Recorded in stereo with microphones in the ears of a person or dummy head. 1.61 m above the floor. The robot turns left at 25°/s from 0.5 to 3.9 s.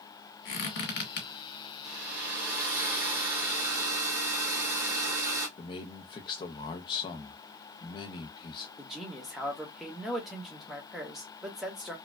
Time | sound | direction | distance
0.5 | a squeak | 55° left (ahead or behind) | 1.2 m
1.8 | a hair dryer | 50° right | 1.4 m
5.6 | a man speaking | 35° left (ahead or behind) | 0.6 m
8.8 | a man speaking | 5° right (ahead or behind) | 0.5 m